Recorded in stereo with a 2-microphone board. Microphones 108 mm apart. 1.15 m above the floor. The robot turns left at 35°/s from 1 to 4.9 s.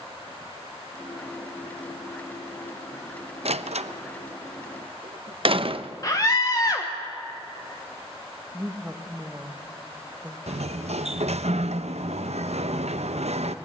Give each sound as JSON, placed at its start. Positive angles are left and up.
{"t": 3.5, "sound": "a door slam", "side_deg": -70, "distance_m": 0.6}
{"t": 6.0, "sound": "a scream", "side_deg": 35, "distance_m": 1.0}
{"t": 8.5, "sound": "a woman speaking", "side_deg": -10, "distance_m": 1.3}
{"t": 10.5, "sound": "a sliding door", "side_deg": -85, "distance_m": 0.6}